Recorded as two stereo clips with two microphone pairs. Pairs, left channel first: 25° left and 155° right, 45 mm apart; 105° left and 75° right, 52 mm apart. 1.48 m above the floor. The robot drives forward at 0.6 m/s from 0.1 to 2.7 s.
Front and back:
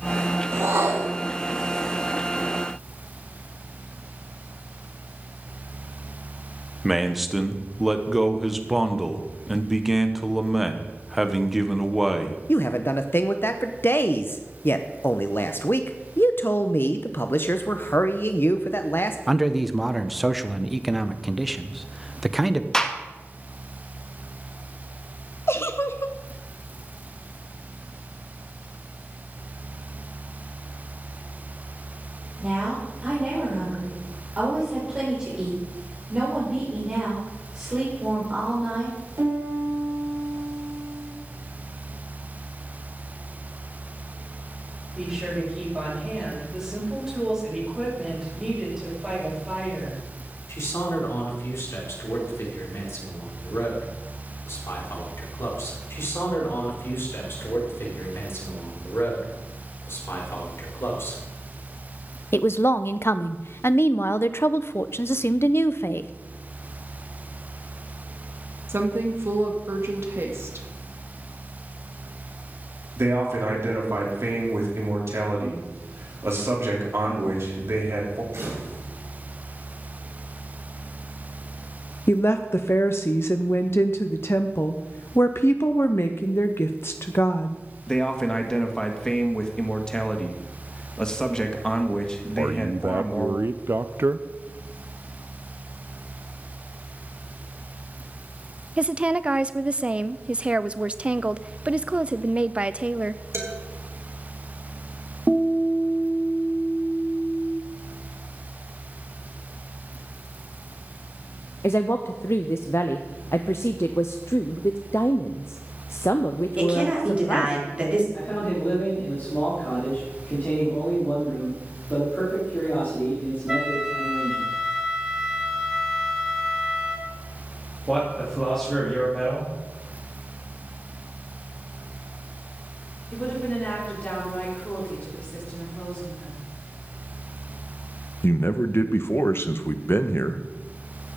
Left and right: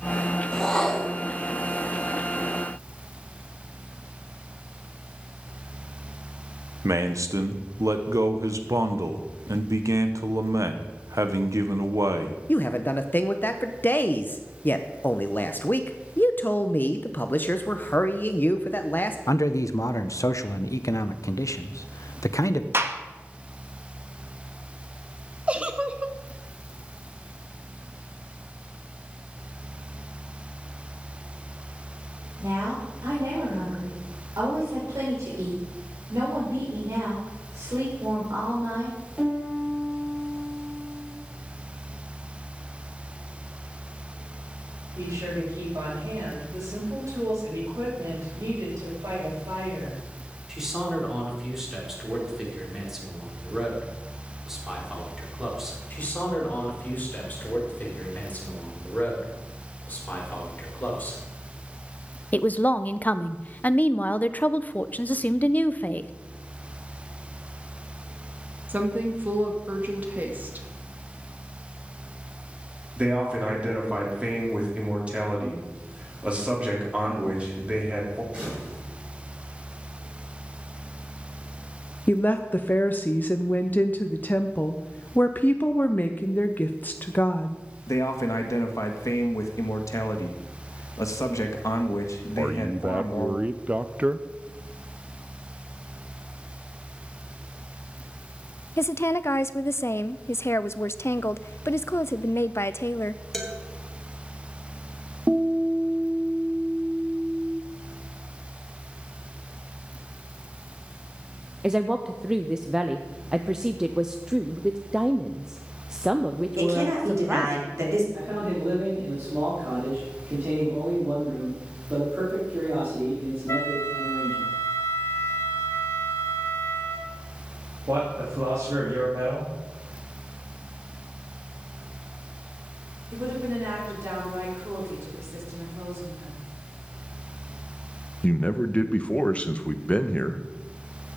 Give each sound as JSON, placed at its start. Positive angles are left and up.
{"t": 0.5, "sound": "a whoosh", "azimuth_deg": -170, "distance_m": 1.3}
{"t": 6.8, "sound": "a man speaking", "azimuth_deg": -70, "distance_m": 1.2}
{"t": 12.5, "sound": "a man speaking", "azimuth_deg": 60, "distance_m": 0.7}
{"t": 19.3, "sound": "a man speaking", "azimuth_deg": 115, "distance_m": 0.8}
{"t": 22.7, "sound": "a gunshot", "azimuth_deg": -50, "distance_m": 1.1}
{"t": 25.5, "sound": "a giggle", "azimuth_deg": -5, "distance_m": 0.7}
{"t": 32.4, "sound": "a woman speaking", "azimuth_deg": -90, "distance_m": 4.0}
{"t": 39.2, "sound": "a piano", "azimuth_deg": -145, "distance_m": 6.5}
{"t": 45.0, "sound": "a woman speaking", "azimuth_deg": -80, "distance_m": 6.5}
{"t": 50.5, "sound": "a man speaking", "azimuth_deg": 10, "distance_m": 4.0}
{"t": 55.9, "sound": "a man speaking", "azimuth_deg": 50, "distance_m": 4.5}
{"t": 62.3, "sound": "a woman speaking", "azimuth_deg": 50, "distance_m": 0.6}
{"t": 68.7, "sound": "a woman speaking", "azimuth_deg": -130, "distance_m": 1.9}
{"t": 73.0, "sound": "a man speaking", "azimuth_deg": -140, "distance_m": 4.0}
{"t": 78.3, "sound": "a camera shutter", "azimuth_deg": -140, "distance_m": 8.0}
{"t": 82.1, "sound": "a woman speaking", "azimuth_deg": 55, "distance_m": 0.7}
{"t": 87.9, "sound": "a man speaking", "azimuth_deg": 100, "distance_m": 1.7}
{"t": 92.4, "sound": "a man speaking", "azimuth_deg": -135, "distance_m": 0.6}
{"t": 98.8, "sound": "a woman speaking", "azimuth_deg": 145, "distance_m": 0.5}
{"t": 103.3, "sound": "a man speaking", "azimuth_deg": -160, "distance_m": 4.0}
{"t": 105.3, "sound": "a guitar", "azimuth_deg": -75, "distance_m": 1.1}
{"t": 111.6, "sound": "a woman speaking", "azimuth_deg": 5, "distance_m": 0.6}
{"t": 116.6, "sound": "a woman speaking", "azimuth_deg": -95, "distance_m": 4.0}
{"t": 118.1, "sound": "a man speaking", "azimuth_deg": -20, "distance_m": 3.5}
{"t": 123.5, "sound": "a flute", "azimuth_deg": 125, "distance_m": 1.9}
{"t": 127.9, "sound": "a man speaking", "azimuth_deg": -55, "distance_m": 3.0}
{"t": 133.1, "sound": "a woman speaking", "azimuth_deg": -35, "distance_m": 4.0}
{"t": 138.2, "sound": "a man speaking", "azimuth_deg": 45, "distance_m": 0.8}